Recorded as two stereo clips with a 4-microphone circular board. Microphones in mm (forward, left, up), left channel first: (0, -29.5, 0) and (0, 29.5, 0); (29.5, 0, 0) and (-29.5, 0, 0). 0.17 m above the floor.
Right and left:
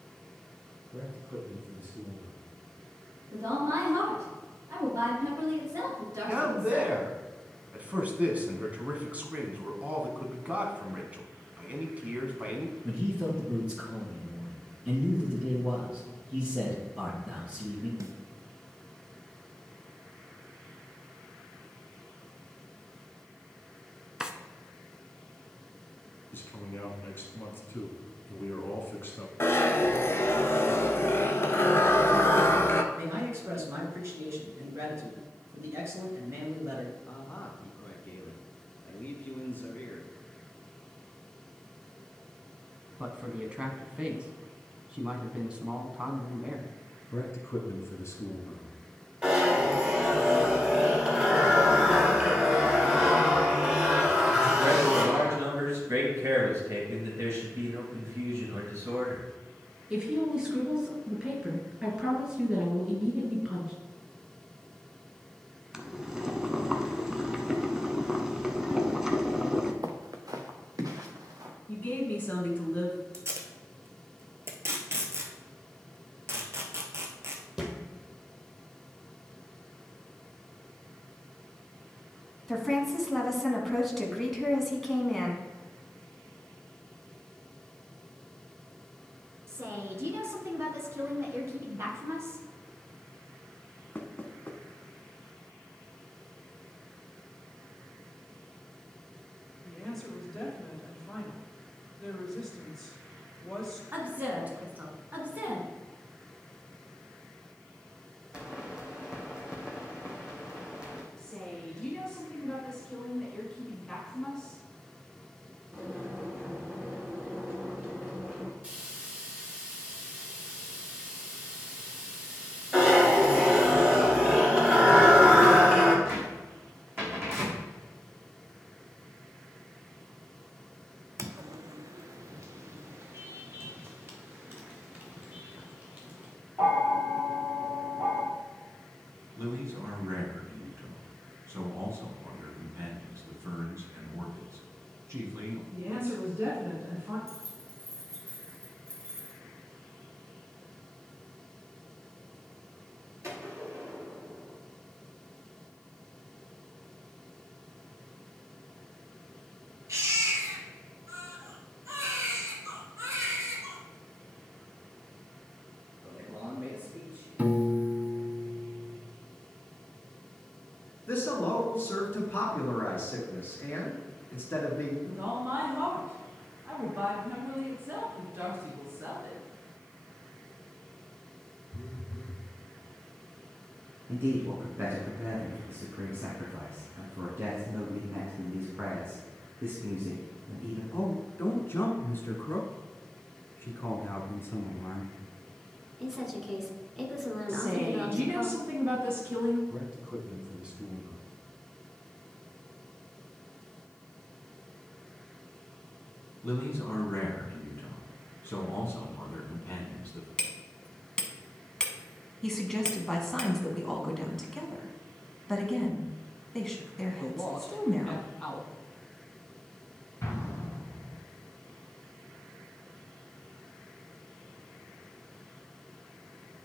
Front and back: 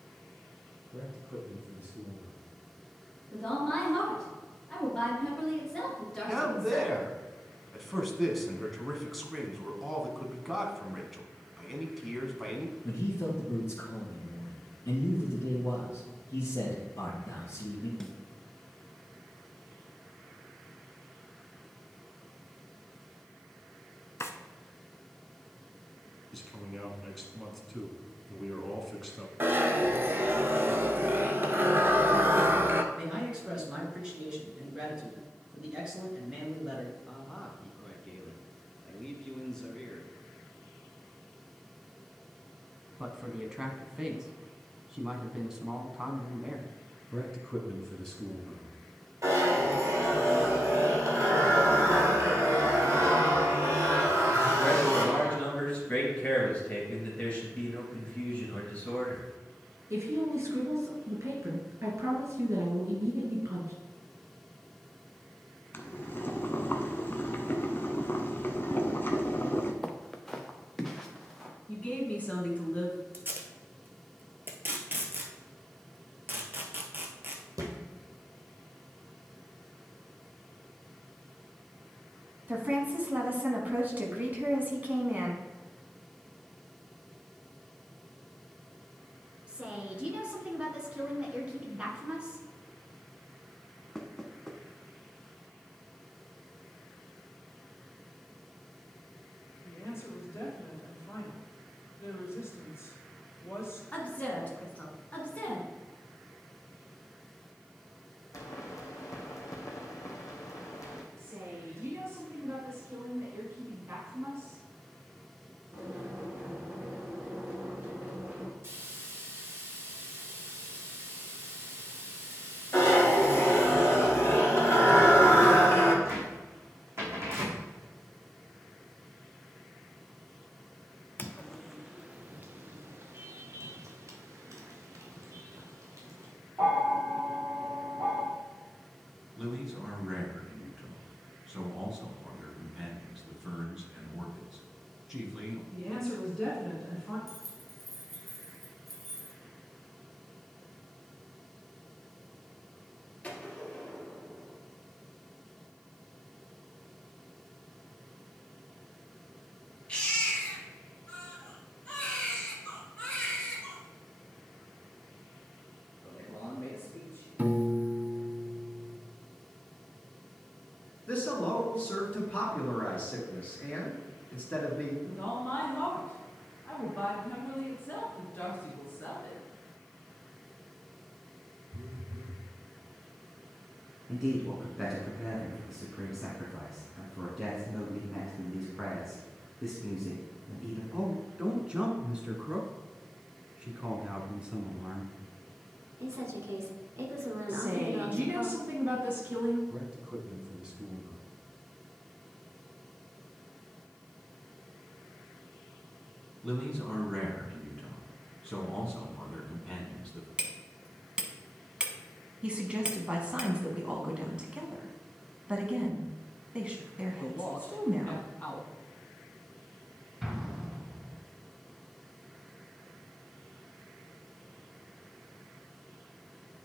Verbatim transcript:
Correct equipment for the school. With all my heart. I will buy Pemberley itself with Darcy. Now there! At first this and her terrific screams were all that could be got from Rachel. By any tears, by any... When he felt the birds calling him and knew what the day was, he said, "Art thou sleeping?" He's coming out next month too, and we are all fixed up. May I express my appreciation and gratitude for the excellent and manly letter. Aha, he cried gaily. I leave you in the rear. But for the attractive face, she might have been a small toddling mare. Correct equipment for the schoolroom. Spread over large numbers, great care was taken that there should be no confusion or disorder. If he only scribbles the paper, I promise you that I will immediately punished. You gave me something to live. Sir Francis Levison approached to greet her as he came in. Say, do you know something about this killing that you're keeping back from us? The answer was definite and final. Their resistance was... Absurd, Crystal. Absurd. Say, do you know something about this killing that you're keeping back from us? Lilies are rare in Utah, so also are their companions, the ferns and orchids. Chiefly, the answer was definite and final. This alone will serve to popularize sickness, and instead of being... With all my heart, I will buy Pemberley itself if Darcy will sell it. Indeed, what could better prepare them for the supreme sacrifice, and for a death nobly met in these prayers, this music, and even... Oh, don't jump, Mister Crook, she called out in some alarm. In such a case, it was a little... Say, do you know something about this killing? Correct equipment for the school. Lilies are rare in Utah, so also are their companions. The... He suggested by signs that we all go down together. But again, they shook their heads. Still narrow. Ow.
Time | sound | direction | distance
0.9 | a man speaking | 125° left | 1.5 m
3.3 | a woman speaking | 80° left | 3 m
6.3 | a man speaking | 90° left | 1.2 m
12.8 | a man speaking | 25° left | 2.5 m
18.0 | a snare drum | 80° left | 0.6 m
24.2 | a drawer | 15° left | 0.6 m
26.3 | a man speaking | 85° right | 1.6 m
29.4 | a zipper | 130° right | 0.7 m
32.9 | a man speaking | 105° left | 3 m
37.1 | a man speaking | 70° right | 1.4 m
43.0 | a man speaking | 115° left | 1.0 m
47.1 | a man speaking | 80° right | 1.4 m
49.2 | a zipper | 155° left | 2.5 m
54.6 | a man speaking | 60° left | 3 m
59.9 | a woman speaking | 160° left | 3 m
65.7 | boiling | 15° left | 0.8 m
69.8 | footsteps | 80° left | 0.8 m
71.7 | a woman speaking | 50° right | 1.8 m
73.1 | tape being pulled | 130° left | 1.2 m
77.6 | a thud | 165° left | 1.9 m
82.5 | a woman speaking | straight behind | 1.5 m
89.5 | a woman speaking | 115° left | 1.8 m
94.0 | knocking | 75° right | 0.9 m
99.6 | a woman speaking | 10° right | 2.5 m
103.9 | a woman speaking | 50° left | 1.7 m
108.3 | a pop | 15° left | 1.8 m
111.2 | a woman speaking | 170° right | 1.8 m
115.7 | boiling | 140° left | 2 m
118.6 | frying | 150° left | 2 m
122.7 | a zipper | 20° left | 2.5 m
126.0 | a cupboard door | 135° left | 3 m
131.2 | footsteps | 55° left | 0.5 m
136.6 | a bell | 135° left | 3 m
139.4 | a man speaking | 100° left | 2.5 m
145.7 | a woman speaking | 80° left | 1.9 m
147.3 | keys jangling | 90° left | 2 m
153.2 | a gunshot | 65° left | 2.5 m
159.9 | a baby crying | 70° left | 2 m
166.0 | a man speaking | 40° left | 2.5 m
167.4 | a piano | 140° left | 0.7 m
171.1 | a man speaking | 50° right | 2.5 m
175.0 | a woman speaking | 50° left | 1.9 m
181.7 | a phone buzzing | 155° right | 0.7 m
184.1 | a man speaking | 90° left | 1.6 m
190.9 | a man speaking | 115° right | 1.5 m
196.0 | a woman speaking | 175° left | 1.8 m
197.5 | a woman speaking | 125° left | 1.8 m
199.7 | a man speaking | 135° left | 1.1 m
206.4 | a man speaking | 60° right | 1.6 m
210.4 | hammering | 140° right | 1.0 m
212.4 | a woman speaking | 165° right | 1.2 m
217.2 | a man speaking | 25° right | 1.4 m
220.2 | an explosion | 95° right | 2.5 m